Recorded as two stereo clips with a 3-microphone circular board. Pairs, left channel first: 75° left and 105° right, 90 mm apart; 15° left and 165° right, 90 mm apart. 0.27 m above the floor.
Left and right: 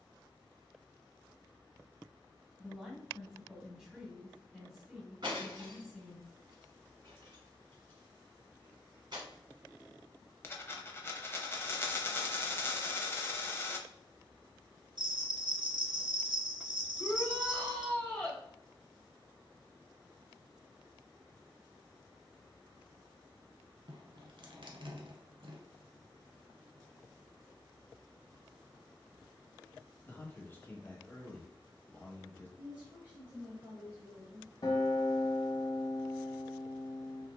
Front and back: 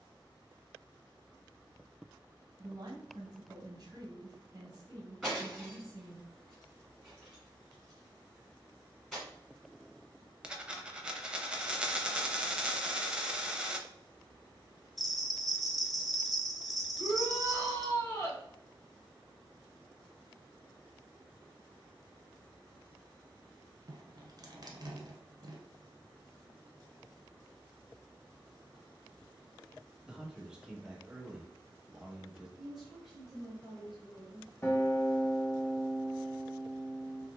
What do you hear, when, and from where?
2.6 s a woman speaking: 165° left, 1.5 m
5.2 s breaking glass: 70° right, 2.0 m
10.4 s a dropped coin: 120° left, 0.5 m
15.0 s a bell: 75° right, 0.6 m
17.0 s a shout: 5° left, 1.2 m
23.9 s dripping: 125° right, 0.8 m
30.1 s a man speaking: 120° left, 1.1 m
32.6 s a woman speaking: 85° right, 1.0 m
34.6 s a guitar: 75° left, 1.3 m